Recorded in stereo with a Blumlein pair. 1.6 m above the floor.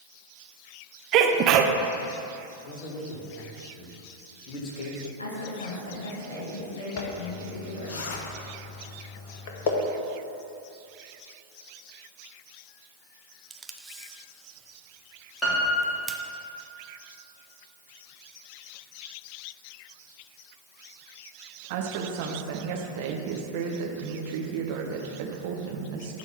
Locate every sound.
1.1 s a sneeze: 35° right, 0.9 m
2.6 s a man speaking: 30° left, 2.5 m
5.2 s a woman speaking: 70° left, 2.5 m
7.0 s a zipper: 45° left, 1.4 m
13.5 s tape being pulled: 15° right, 0.8 m
15.4 s a piano: 15° left, 3.5 m
21.7 s a woman speaking: 50° right, 1.4 m